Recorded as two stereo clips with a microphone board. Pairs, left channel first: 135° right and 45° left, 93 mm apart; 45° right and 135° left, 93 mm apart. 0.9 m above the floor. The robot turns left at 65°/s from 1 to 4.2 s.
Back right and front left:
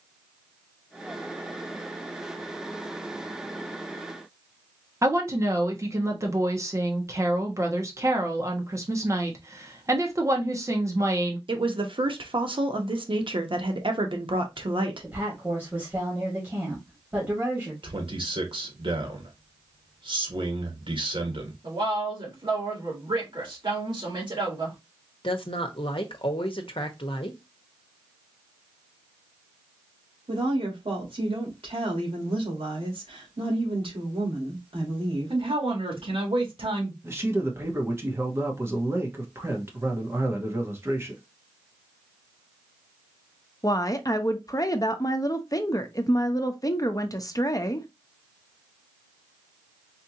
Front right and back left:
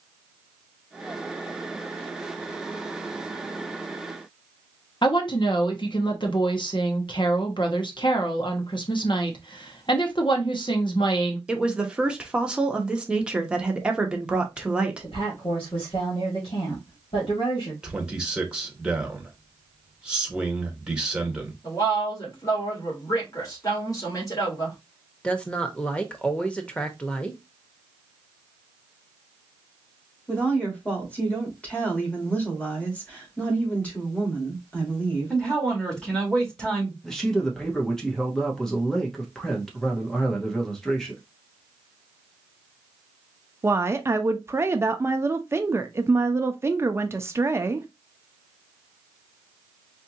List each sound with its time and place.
5.0 s a woman speaking: 10° right, 1.1 m
11.5 s a woman speaking: 55° left, 0.9 m
15.0 s a woman speaking: 20° right, 2.0 m
17.8 s a man speaking: 55° left, 1.2 m
21.6 s a woman speaking: 10° left, 2.5 m
25.2 s a woman speaking: 120° right, 0.9 m
30.3 s a woman speaking: 30° left, 2.5 m
35.3 s a man speaking: 35° left, 1.9 m
37.0 s a man speaking: 35° left, 1.0 m
43.6 s a woman speaking: 170° right, 0.6 m